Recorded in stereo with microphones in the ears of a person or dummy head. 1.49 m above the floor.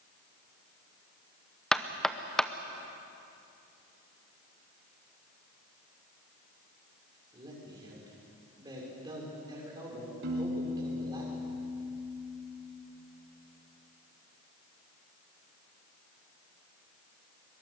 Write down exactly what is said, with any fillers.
Let me help you. But don't ever open, open the line.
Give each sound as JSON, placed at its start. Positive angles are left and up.
{"t": 1.7, "sound": "knocking", "side_deg": 0, "distance_m": 0.7}
{"t": 7.3, "sound": "a man speaking", "side_deg": -25, "distance_m": 6.0}
{"t": 10.2, "sound": "a piano", "side_deg": -60, "distance_m": 4.0}